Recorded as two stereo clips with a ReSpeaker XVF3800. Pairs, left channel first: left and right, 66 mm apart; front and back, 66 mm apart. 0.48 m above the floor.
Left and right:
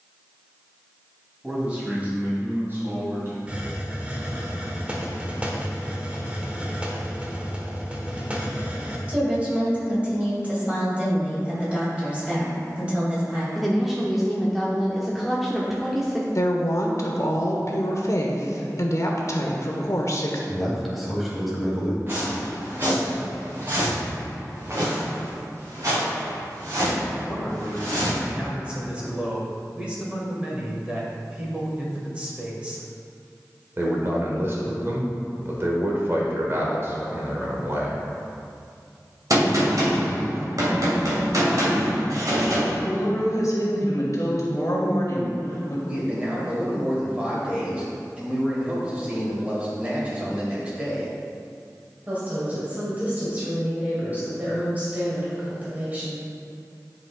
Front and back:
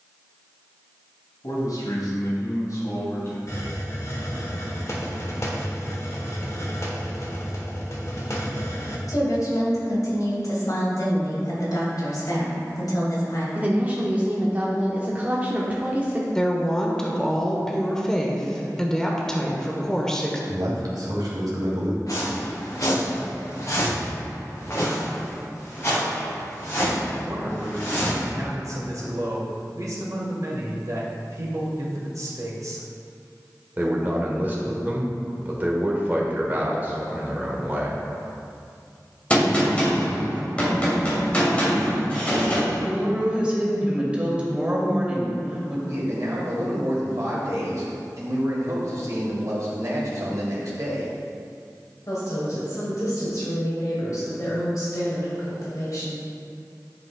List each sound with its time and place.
1.4 s a man speaking: 15° right, 2.5 m; by 3.4 s 40° right, 3 m
3.5 s a hiss: 20° right, 1.1 m
9.1 s a woman speaking: 20° right, 3 m
13.6 s a woman speaking: 170° right, 0.8 m
16.4 s a woman speaking: 80° left, 1.1 m
20.5 s a man speaking: straight behind, 2.5 m
22.1 s footsteps: 35° right, 2 m; by 28.2 s 55° right, 5 m
27.2 s a man speaking: 160° right, 1.8 m
33.8 s a man speaking: 125° right, 1.6 m
39.3 s a gunshot: 70° right, 2 m
42.7 s a woman speaking: 110° left, 2 m
45.9 s a man speaking: 155° right, 2.5 m
52.1 s a woman speaking: 25° right, 1.9 m